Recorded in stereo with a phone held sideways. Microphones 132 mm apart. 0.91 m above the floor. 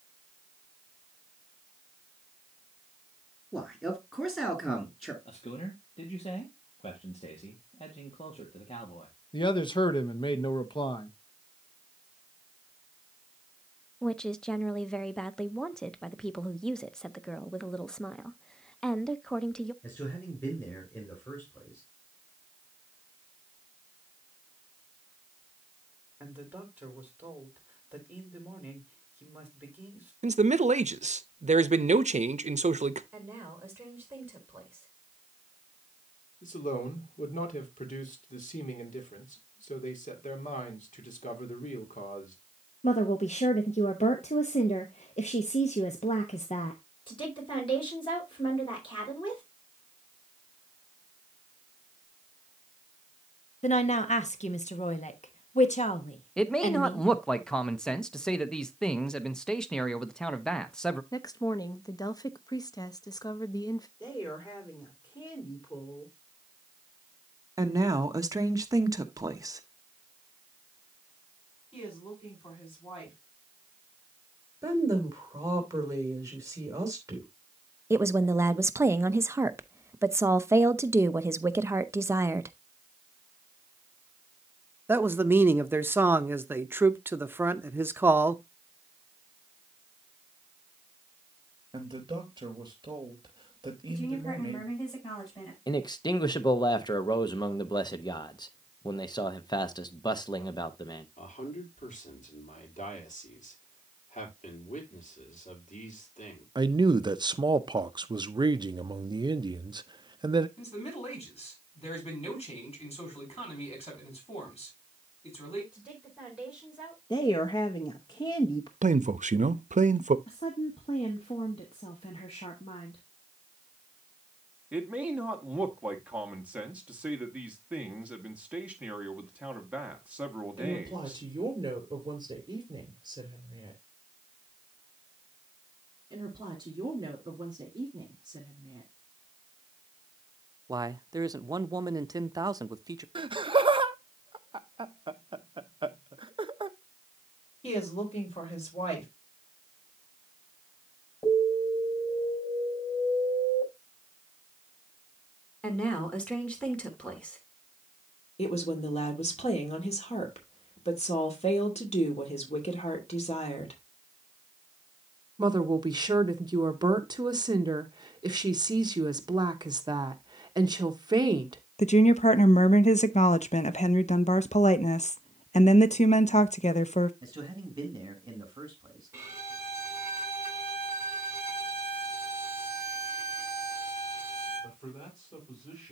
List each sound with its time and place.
3.5 s a man speaking: 5° left (ahead or behind), 2.5 m
5.2 s a man speaking: 50° left (ahead or behind), 1.6 m
9.3 s a man speaking: 40° left (ahead or behind), 0.8 m
14.0 s a woman speaking: 5° left (ahead or behind), 0.6 m
19.8 s a man speaking: 15° left (ahead or behind), 4.5 m
26.2 s a man speaking: 15° right (ahead or behind), 3.5 m
30.2 s a man speaking: 60° right (ahead or behind), 0.6 m
33.1 s a woman speaking: 15° right (ahead or behind), 3.5 m
36.4 s a man speaking: 75° left (ahead or behind), 2 m
42.8 s a woman speaking: 60° left (ahead or behind), 0.9 m
47.1 s a woman speaking: 40° left (ahead or behind), 4.5 m
53.6 s a woman speaking: 65° left (ahead or behind), 1.1 m
56.4 s a man speaking: 5° left (ahead or behind), 0.7 m
61.1 s a woman speaking: 30° left (ahead or behind), 0.7 m
64.0 s a woman speaking: 30° left (ahead or behind), 3.5 m
67.6 s a woman speaking: 25° right (ahead or behind), 0.9 m
71.7 s a woman speaking: 45° left (ahead or behind), 6 m
74.6 s a woman speaking: 25° right (ahead or behind), 2.5 m
77.9 s a woman speaking: 20° right (ahead or behind), 0.6 m
84.9 s a man speaking: 15° right (ahead or behind), 0.6 m
91.7 s a man speaking: 35° right (ahead or behind), 3.5 m
93.9 s a woman speaking: 30° left (ahead or behind), 6.5 m
95.7 s a man speaking: 35° left (ahead or behind), 0.9 m
101.2 s a man speaking: 70° left (ahead or behind), 3 m
106.5 s a man speaking: 35° right (ahead or behind), 0.5 m
110.6 s a man speaking: 50° left (ahead or behind), 6 m
115.7 s a woman speaking: 5° right (ahead or behind), 4 m
117.1 s a woman speaking: 35° left (ahead or behind), 0.8 m
118.8 s a man speaking: 70° right (ahead or behind), 0.6 m
120.3 s a woman speaking: 50° left (ahead or behind), 1.5 m
124.7 s a man speaking: 10° right (ahead or behind), 1.6 m
130.6 s a woman speaking: 30° right (ahead or behind), 4 m
136.1 s a woman speaking: 30° right (ahead or behind), 3.5 m
140.7 s a man speaking: 30° right (ahead or behind), 0.5 m
143.2 s laughter: 40° right (ahead or behind), 0.6 m
147.6 s a woman speaking: 50° left (ahead or behind), 3.5 m
151.2 s an alarm: 30° left (ahead or behind), 7 m
155.6 s a woman speaking: 10° left (ahead or behind), 2.5 m
158.4 s a woman speaking: 55° left (ahead or behind), 2 m
165.4 s a woman speaking: 30° right (ahead or behind), 1.0 m
171.8 s a woman speaking: 60° left (ahead or behind), 0.5 m
177.2 s a man speaking: 30° right (ahead or behind), 3.5 m
179.1 s a violin: 20° right (ahead or behind), 2.5 m
184.6 s a man speaking: 40° left (ahead or behind), 5 m